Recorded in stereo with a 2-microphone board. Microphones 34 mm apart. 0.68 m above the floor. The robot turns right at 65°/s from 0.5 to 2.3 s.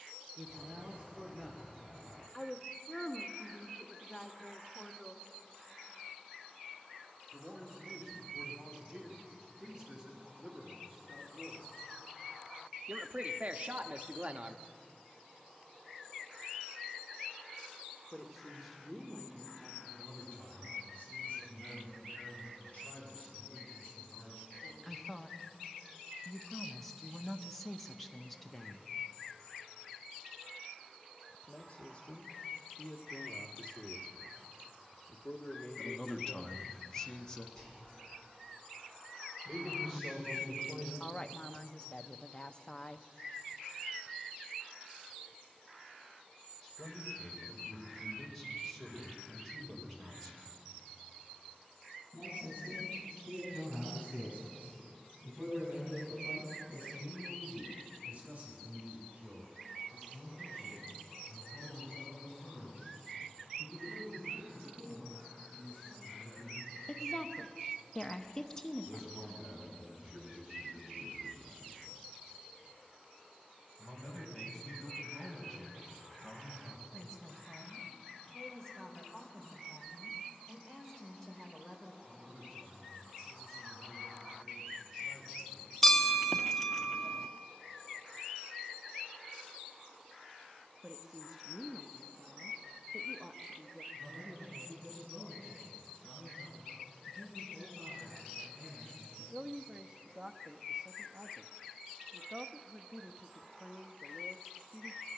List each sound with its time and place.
0.4 s a man speaking: 80° right, 1.4 m; by 1.7 s straight ahead, 1.4 m
2.3 s a woman speaking: 30° left (ahead or behind), 1.2 m
7.3 s a man speaking: 20° right (ahead or behind), 2.0 m
12.9 s a man speaking: 40° right (ahead or behind), 0.7 m
18.1 s a woman speaking: 10° right (ahead or behind), 1.3 m
19.8 s a man speaking: 40° left (ahead or behind), 4.5 m
24.8 s a woman speaking: 5° left (ahead or behind), 0.7 m
31.5 s a man speaking: 40° left (ahead or behind), 1.1 m
35.8 s a man speaking: 20° left (ahead or behind), 0.8 m
37.6 s whispering: 10° left (ahead or behind), 6.5 m
39.5 s a man speaking: 5° right (ahead or behind), 2.5 m
41.0 s a woman speaking: 25° left (ahead or behind), 0.5 m
46.6 s a man speaking: 5° left (ahead or behind), 3 m
52.1 s a man speaking: 45° right (ahead or behind), 5.5 m
57.0 s a man speaking: 45° right (ahead or behind), 2.5 m
59.9 s a man speaking: 45° left (ahead or behind), 5 m
66.9 s a woman speaking: 20° left (ahead or behind), 0.6 m
68.8 s a man speaking: 5° right (ahead or behind), 6.5 m
73.8 s a man speaking: 10° left (ahead or behind), 4 m
76.9 s a woman speaking: 15° left (ahead or behind), 3 m
82.0 s a man speaking: 5° right (ahead or behind), 6.5 m
85.8 s a bell: 5° left (ahead or behind), 0.6 m
90.8 s a woman speaking: 15° right (ahead or behind), 0.7 m
93.9 s a man speaking: 10° left (ahead or behind), 6 m
99.2 s a man speaking: 20° right (ahead or behind), 0.5 m